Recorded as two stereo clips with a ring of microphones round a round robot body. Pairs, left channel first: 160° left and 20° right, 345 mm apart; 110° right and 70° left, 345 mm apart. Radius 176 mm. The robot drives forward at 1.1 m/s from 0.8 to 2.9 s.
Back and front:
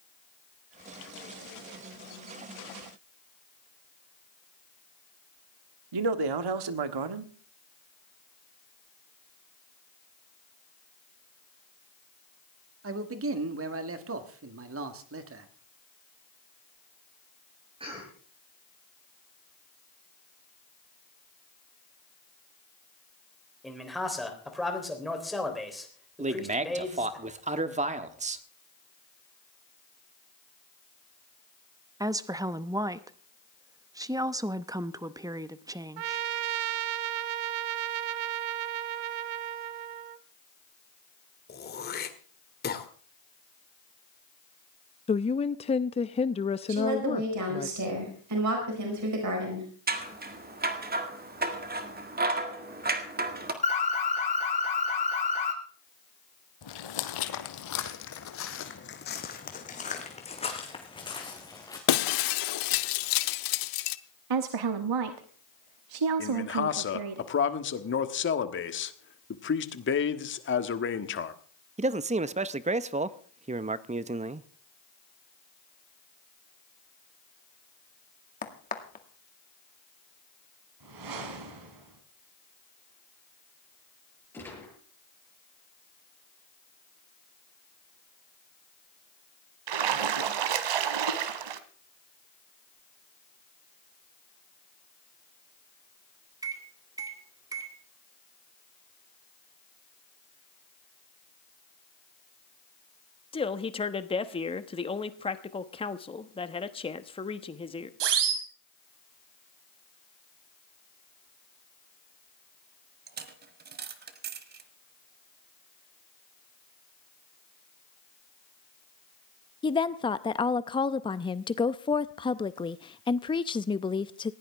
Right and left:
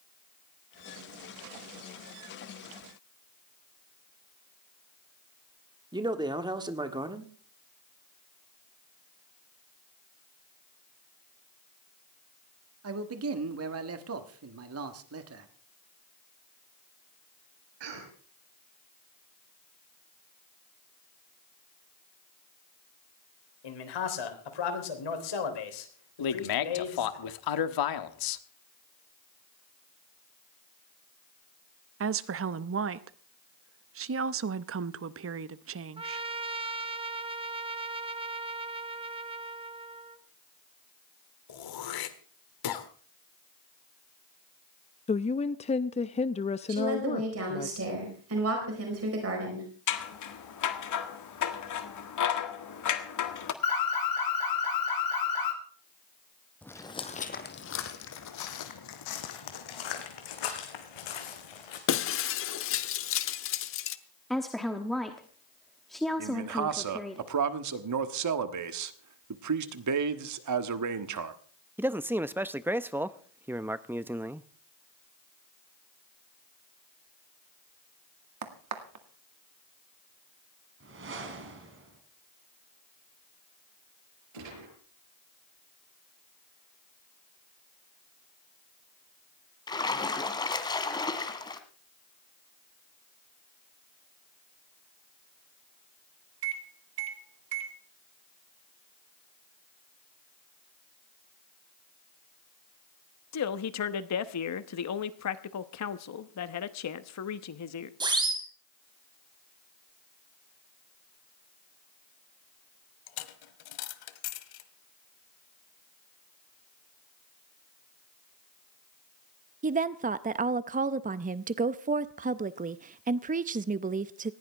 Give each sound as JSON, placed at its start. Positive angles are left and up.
{"t": 5.9, "sound": "a man speaking", "azimuth_deg": -10, "distance_m": 1.4}
{"t": 12.8, "sound": "a man speaking", "azimuth_deg": 25, "distance_m": 1.6}
{"t": 17.8, "sound": "a cough", "azimuth_deg": 55, "distance_m": 4.5}
{"t": 23.6, "sound": "a man speaking", "azimuth_deg": -115, "distance_m": 3.5}
{"t": 26.2, "sound": "a man speaking", "azimuth_deg": -90, "distance_m": 1.3}
{"t": 32.0, "sound": "a woman speaking", "azimuth_deg": 50, "distance_m": 0.7}
{"t": 36.0, "sound": "a trumpet", "azimuth_deg": -10, "distance_m": 0.7}
{"t": 41.5, "sound": "throat clearing", "azimuth_deg": -140, "distance_m": 1.7}
{"t": 45.1, "sound": "a woman speaking", "azimuth_deg": -155, "distance_m": 0.5}
{"t": 46.7, "sound": "a woman speaking", "azimuth_deg": 20, "distance_m": 4.5}
{"t": 49.9, "sound": "scissors", "azimuth_deg": -85, "distance_m": 1.8}
{"t": 53.6, "sound": "an alarm", "azimuth_deg": -135, "distance_m": 3.5}
{"t": 56.6, "sound": "footsteps", "azimuth_deg": 160, "distance_m": 1.4}
{"t": 61.9, "sound": "breaking glass", "azimuth_deg": -170, "distance_m": 0.9}
{"t": 64.3, "sound": "a woman speaking", "azimuth_deg": -25, "distance_m": 1.1}
{"t": 66.2, "sound": "a man speaking", "azimuth_deg": 100, "distance_m": 1.4}
{"t": 71.8, "sound": "a man speaking", "azimuth_deg": -5, "distance_m": 0.6}
{"t": 78.4, "sound": "a crack", "azimuth_deg": 95, "distance_m": 1.9}
{"t": 80.8, "sound": "a whoosh", "azimuth_deg": 10, "distance_m": 2.5}
{"t": 84.3, "sound": "a gunshot", "azimuth_deg": 75, "distance_m": 7.0}
{"t": 89.7, "sound": "a splash", "azimuth_deg": -35, "distance_m": 1.1}
{"t": 96.4, "sound": "a microwave", "azimuth_deg": 55, "distance_m": 1.9}
{"t": 103.3, "sound": "a man speaking", "azimuth_deg": -130, "distance_m": 1.1}
{"t": 108.0, "sound": "a siren", "azimuth_deg": -10, "distance_m": 4.0}
{"t": 113.1, "sound": "a dropped coin", "azimuth_deg": -85, "distance_m": 1.3}
{"t": 119.6, "sound": "a woman speaking", "azimuth_deg": 100, "distance_m": 0.5}